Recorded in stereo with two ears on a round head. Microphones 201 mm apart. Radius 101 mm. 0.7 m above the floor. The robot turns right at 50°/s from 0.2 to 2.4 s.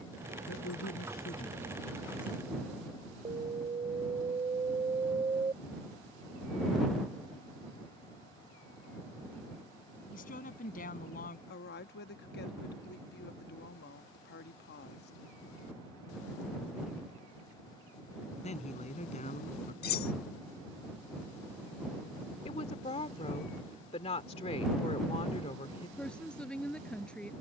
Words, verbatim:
He strode up and down the long... Arrived where they could get a complete view of the Duomo, the party paused. Then he laid her down on the floor. It was a broad road, but not straight, for it wandered over... Persons living in the country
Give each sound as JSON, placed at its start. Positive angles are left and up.
{"t": 0.5, "sound": "a man speaking", "azimuth_deg": 95}
{"t": 3.2, "sound": "an alarm", "side_deg": -20}
{"t": 10.1, "sound": "a woman speaking", "side_deg": 40}
{"t": 11.5, "sound": "a woman speaking", "side_deg": 50}
{"t": 18.4, "sound": "a man speaking", "side_deg": 30}
{"t": 19.8, "sound": "cutlery clinking", "side_deg": 50}
{"t": 22.4, "sound": "a woman speaking", "side_deg": 30}
{"t": 26.0, "sound": "a woman speaking", "side_deg": 5}